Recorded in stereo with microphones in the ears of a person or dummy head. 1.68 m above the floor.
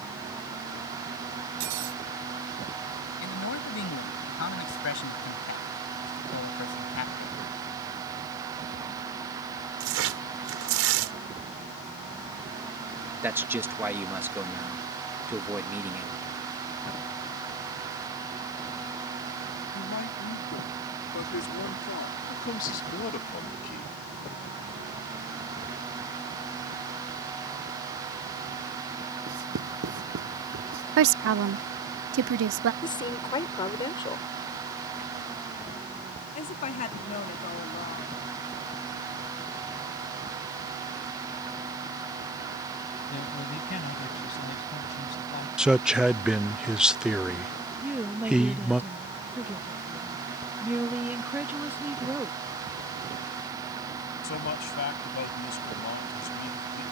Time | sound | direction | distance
1.6 | cutlery clinking | 60° right (ahead or behind) | ?
3.2 | a man speaking | 70° left (ahead or behind) | ?
9.8 | tearing paper | 75° right (ahead or behind) | ?
13.2 | a man speaking | 10° right (ahead or behind) | ?
19.7 | a woman speaking | 65° left (ahead or behind) | ?
22.3 | a man speaking | 45° left (ahead or behind) | ?
29.3 | writing | 70° right (ahead or behind) | ?
31.0 | a woman speaking | 60° right (ahead or behind) | ?
32.8 | a woman speaking | 25° left (ahead or behind) | ?
36.4 | a woman speaking | 40° left (ahead or behind) | ?
43.1 | a man speaking | 40° left (ahead or behind) | ?
45.6 | a man speaking | 5° right (ahead or behind) | ?
47.8 | a woman speaking | 10° right (ahead or behind) | ?
54.2 | a man speaking | 55° left (ahead or behind) | ?